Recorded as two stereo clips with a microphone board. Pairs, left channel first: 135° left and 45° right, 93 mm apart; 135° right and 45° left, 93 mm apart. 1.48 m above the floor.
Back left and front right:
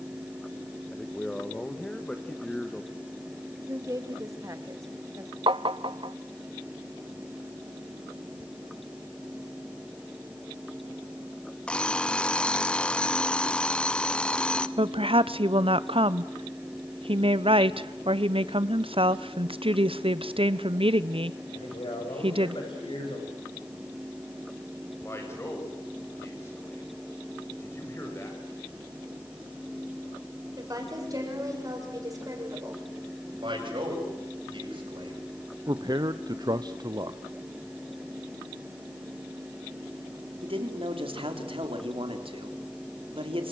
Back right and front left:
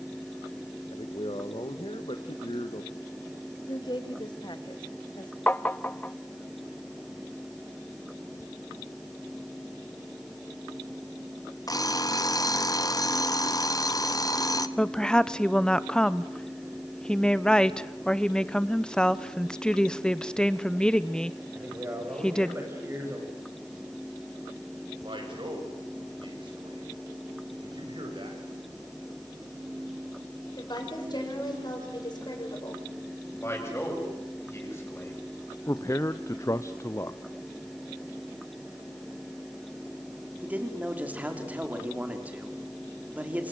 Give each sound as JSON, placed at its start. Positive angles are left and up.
{"t": 0.9, "sound": "a man speaking", "azimuth_deg": -145, "distance_m": 1.4}
{"t": 3.7, "sound": "a woman speaking", "azimuth_deg": -100, "distance_m": 1.6}
{"t": 5.5, "sound": "tapping", "azimuth_deg": -65, "distance_m": 0.6}
{"t": 11.7, "sound": "an alarm clock", "azimuth_deg": -150, "distance_m": 0.9}
{"t": 14.8, "sound": "a woman speaking", "azimuth_deg": -55, "distance_m": 0.8}
{"t": 21.6, "sound": "a man speaking", "azimuth_deg": 110, "distance_m": 7.5}
{"t": 25.1, "sound": "a man speaking", "azimuth_deg": 75, "distance_m": 6.5}
{"t": 30.6, "sound": "a woman speaking", "azimuth_deg": -95, "distance_m": 6.5}
{"t": 33.4, "sound": "a man speaking", "azimuth_deg": -75, "distance_m": 8.0}
{"t": 35.7, "sound": "a man speaking", "azimuth_deg": -80, "distance_m": 0.8}
{"t": 40.4, "sound": "a man speaking", "azimuth_deg": -30, "distance_m": 3.5}